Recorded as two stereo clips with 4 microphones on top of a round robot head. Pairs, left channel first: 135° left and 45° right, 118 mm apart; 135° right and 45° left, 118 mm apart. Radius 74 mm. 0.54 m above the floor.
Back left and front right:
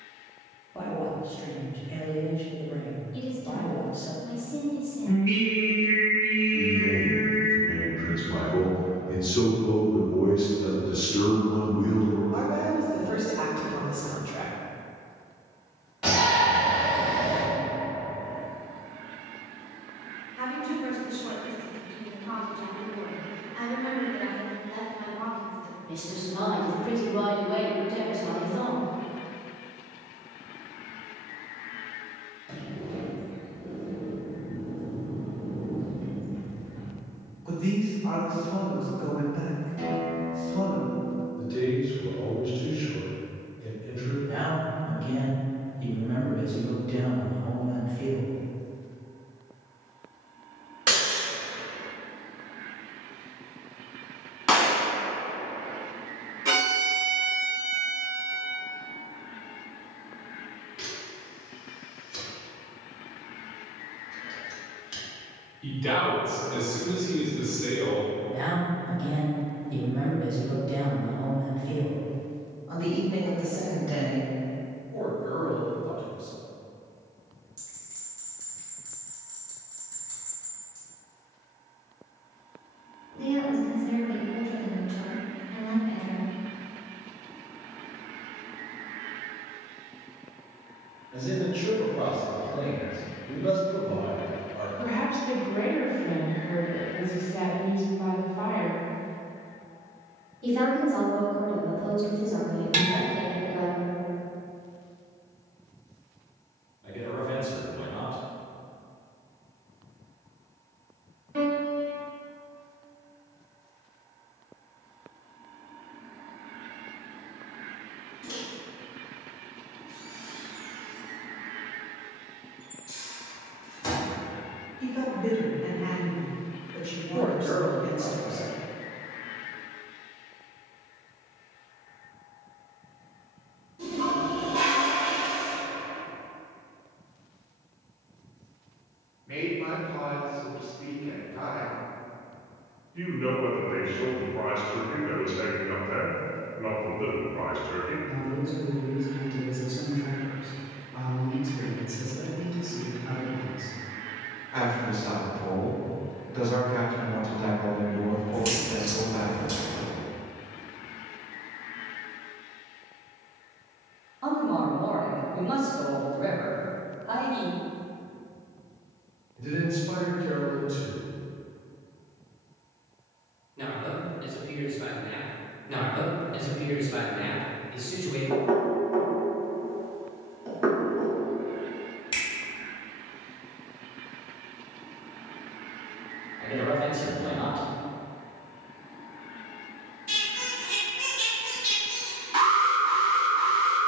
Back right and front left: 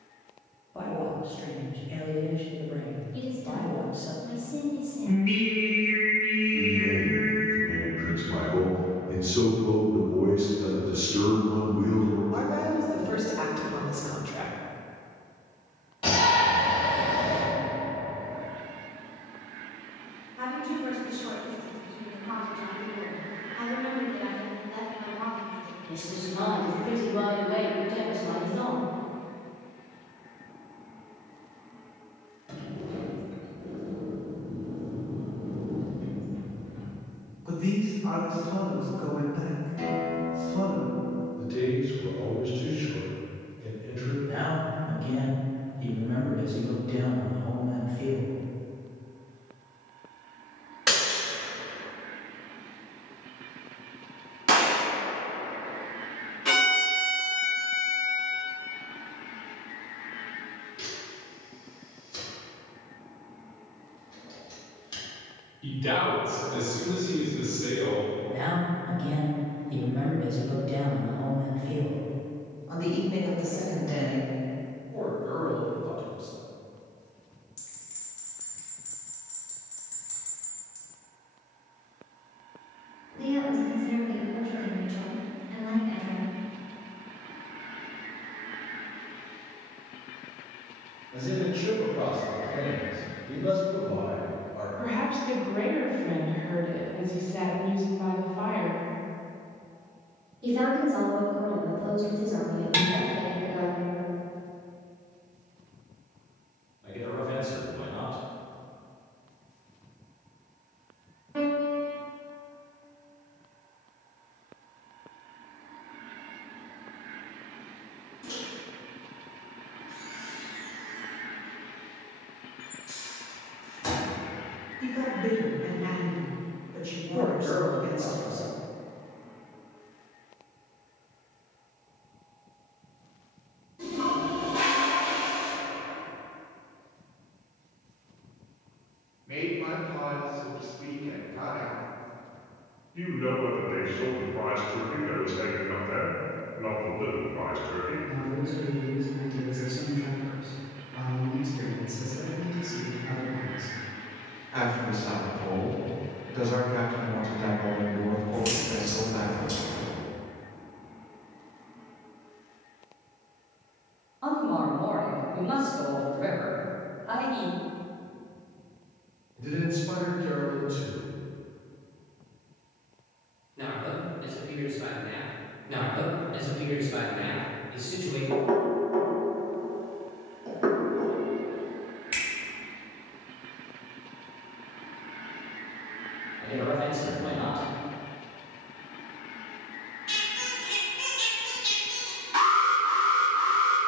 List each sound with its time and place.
0.7 s a man speaking: straight behind, 0.6 m
3.1 s a woman speaking: 155° left, 0.9 m
5.1 s singing: 90° right, 1.4 m
6.5 s a man speaking: 105° left, 0.9 m
12.3 s a woman speaking: 40° right, 1.7 m
16.0 s a shout: 125° right, 1.4 m
20.4 s a woman speaking: 5° left, 1.7 m
25.9 s a woman speaking: 140° right, 1.0 m
32.5 s a sliding door: 35° right, 1.2 m
37.5 s a man speaking: 30° right, 1.8 m
39.8 s a guitar: 80° right, 1.2 m
41.4 s a man speaking: 140° left, 1.0 m
44.2 s a man speaking: 5° left, 1.6 m
50.9 s breaking glass: 45° right, 1.5 m
54.5 s a gunshot: 45° left, 0.7 m
56.5 s a violin: 55° right, 1.1 m
60.8 s a camera shutter: 125° right, 1.1 m
65.6 s a man speaking: 135° right, 1.3 m
68.3 s a man speaking: 55° right, 1.2 m
72.7 s a woman speaking: 80° right, 1.5 m
74.9 s a man speaking: 50° right, 1.8 m
77.6 s a bell: 105° right, 0.5 m
83.1 s a woman speaking: 50° right, 1.7 m
91.1 s a man speaking: 15° left, 1.3 m
94.8 s a woman speaking: 165° left, 0.6 m
100.4 s a woman speaking: 5° left, 1.4 m
102.7 s dishes clattering: 30° right, 1.5 m
106.8 s a man speaking: 60° right, 1.8 m
111.3 s a piano: 25° right, 0.6 m
118.2 s a microwave: straight behind, 0.8 m
124.8 s a woman speaking: 15° left, 1.1 m
127.1 s a man speaking: 125° right, 0.6 m
133.8 s a toilet flushing: 35° right, 1.7 m
139.3 s a woman speaking: 10° left, 1.5 m
142.9 s a man speaking: 10° right, 1.4 m
148.1 s a man speaking: 15° left, 1.6 m
154.5 s a man speaking: 5° right, 1.1 m
158.3 s a crack: 50° right, 1.6 m
164.2 s a man speaking: 20° right, 0.8 m
169.4 s a man speaking: 30° right, 1.4 m
173.6 s a man speaking: 10° right, 1.3 m
175.7 s a man speaking: 15° left, 1.3 m
178.3 s knocking: 10° left, 0.6 m
182.1 s a finger snap: 115° left, 0.6 m
186.4 s a man speaking: 120° right, 1.0 m
190.1 s a squeak: 45° right, 1.8 m
192.3 s an alarm: straight ahead, 0.8 m